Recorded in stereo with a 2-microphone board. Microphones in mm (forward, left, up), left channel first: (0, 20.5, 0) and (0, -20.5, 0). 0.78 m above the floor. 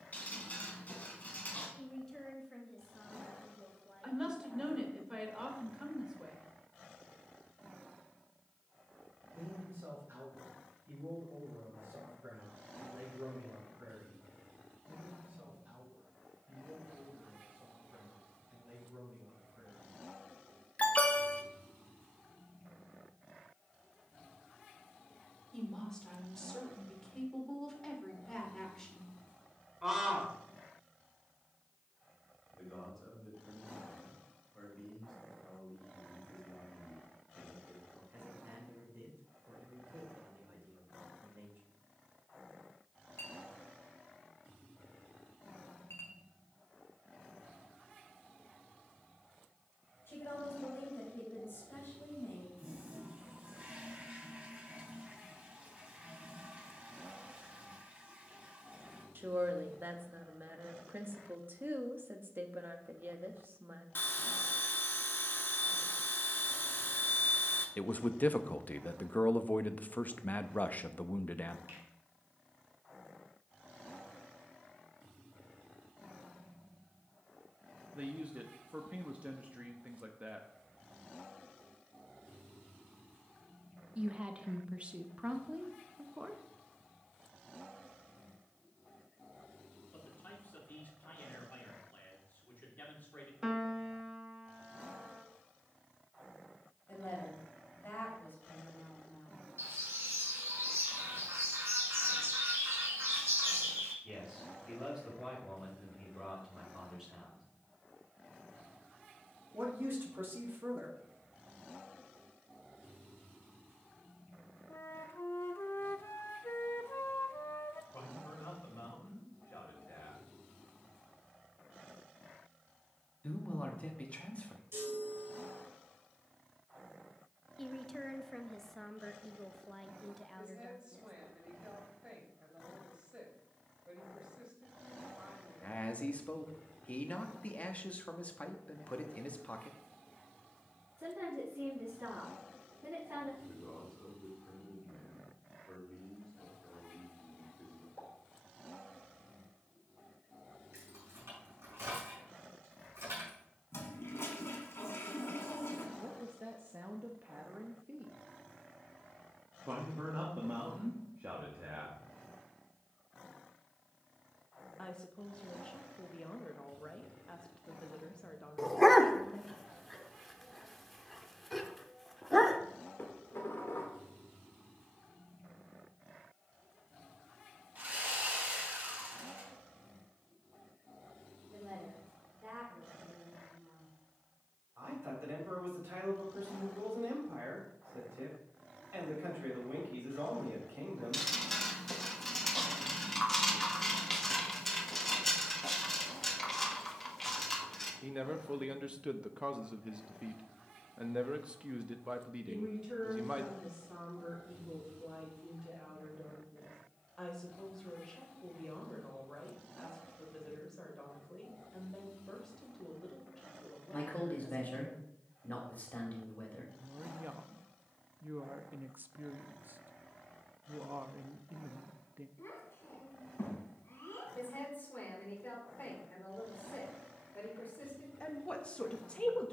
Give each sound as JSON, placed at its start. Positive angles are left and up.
{"t": 0.1, "sound": "dripping", "side_deg": 40, "distance_m": 2.5}
{"t": 1.8, "sound": "a woman speaking", "side_deg": 15, "distance_m": 1.3}
{"t": 4.0, "sound": "a woman speaking", "side_deg": -20, "distance_m": 3.0}
{"t": 9.3, "sound": "a man speaking", "side_deg": -85, "distance_m": 4.0}
{"t": 14.9, "sound": "a man speaking", "side_deg": -35, "distance_m": 4.5}
{"t": 20.8, "sound": "an alarm", "side_deg": 35, "distance_m": 1.1}
{"t": 25.5, "sound": "a woman speaking", "side_deg": 15, "distance_m": 2.5}
{"t": 29.8, "sound": "a scream", "side_deg": -10, "distance_m": 2.5}
{"t": 32.5, "sound": "a man speaking", "side_deg": 5, "distance_m": 4.5}
{"t": 38.1, "sound": "a man speaking", "side_deg": -65, "distance_m": 3.0}
{"t": 43.2, "sound": "a clink", "side_deg": 85, "distance_m": 1.7}
{"t": 50.1, "sound": "a woman speaking", "side_deg": 70, "distance_m": 4.0}
{"t": 52.6, "sound": "a toilet flushing", "side_deg": -35, "distance_m": 2.0}
{"t": 59.1, "sound": "a woman speaking", "side_deg": -50, "distance_m": 1.0}
{"t": 64.0, "sound": "a bell", "side_deg": 60, "distance_m": 0.8}
{"t": 67.8, "sound": "a man speaking", "side_deg": 45, "distance_m": 0.5}
{"t": 71.7, "sound": "a finger snap", "side_deg": -70, "distance_m": 2.0}
{"t": 77.9, "sound": "a man speaking", "side_deg": -35, "distance_m": 0.6}
{"t": 84.0, "sound": "a woman speaking", "side_deg": -25, "distance_m": 0.7}
{"t": 89.9, "sound": "a man speaking", "side_deg": 50, "distance_m": 2.5}
{"t": 93.4, "sound": "a piano", "side_deg": -15, "distance_m": 1.1}
{"t": 96.9, "sound": "a woman speaking", "side_deg": 55, "distance_m": 3.5}
{"t": 99.6, "sound": "a bird", "side_deg": -80, "distance_m": 2.5}
{"t": 104.0, "sound": "a man speaking", "side_deg": -10, "distance_m": 4.0}
{"t": 109.5, "sound": "a woman speaking", "side_deg": -55, "distance_m": 1.7}
{"t": 114.7, "sound": "a flute", "side_deg": 70, "distance_m": 0.6}
{"t": 117.9, "sound": "a man speaking", "side_deg": 80, "distance_m": 3.5}
{"t": 123.2, "sound": "a man speaking", "side_deg": 35, "distance_m": 1.2}
{"t": 124.7, "sound": "a chime", "side_deg": -65, "distance_m": 4.0}
{"t": 127.6, "sound": "a woman speaking", "side_deg": 10, "distance_m": 0.7}
{"t": 130.4, "sound": "a woman speaking", "side_deg": -30, "distance_m": 3.5}
{"t": 135.6, "sound": "a man speaking", "side_deg": 35, "distance_m": 0.9}
{"t": 141.0, "sound": "a woman speaking", "side_deg": -65, "distance_m": 5.0}
{"t": 143.4, "sound": "a man speaking", "side_deg": 10, "distance_m": 2.0}
{"t": 148.0, "sound": "a pop", "side_deg": 45, "distance_m": 4.0}
{"t": 150.7, "sound": "keys jangling", "side_deg": -85, "distance_m": 5.0}
{"t": 153.7, "sound": "a toilet flushing", "side_deg": 80, "distance_m": 1.9}
{"t": 156.0, "sound": "a woman speaking", "side_deg": -45, "distance_m": 0.8}
{"t": 159.7, "sound": "a man speaking", "side_deg": -50, "distance_m": 1.4}
{"t": 164.8, "sound": "a woman speaking", "side_deg": 25, "distance_m": 0.8}
{"t": 168.6, "sound": "a dog barking", "side_deg": 0, "distance_m": 0.8}
{"t": 173.0, "sound": "dishes clattering", "side_deg": 75, "distance_m": 1.6}
{"t": 177.8, "sound": "sawing", "side_deg": -50, "distance_m": 3.0}
{"t": 181.5, "sound": "a woman speaking", "side_deg": -35, "distance_m": 1.9}
{"t": 184.8, "sound": "a man speaking", "side_deg": -80, "distance_m": 4.5}
{"t": 191.1, "sound": "dripping", "side_deg": 10, "distance_m": 1.3}
{"t": 198.0, "sound": "a man speaking", "side_deg": -25, "distance_m": 0.6}
{"t": 202.4, "sound": "a woman speaking", "side_deg": -15, "distance_m": 4.0}
{"t": 207.2, "sound": "a woman speaking", "side_deg": 10, "distance_m": 3.0}
{"t": 213.9, "sound": "a man speaking", "side_deg": 40, "distance_m": 2.5}
{"t": 216.8, "sound": "a woman speaking", "side_deg": -45, "distance_m": 0.5}
{"t": 222.4, "sound": "a child speaking", "side_deg": 85, "distance_m": 3.5}
{"t": 224.3, "sound": "a woman speaking", "side_deg": 50, "distance_m": 3.0}
{"t": 228.2, "sound": "a woman speaking", "side_deg": 30, "distance_m": 0.9}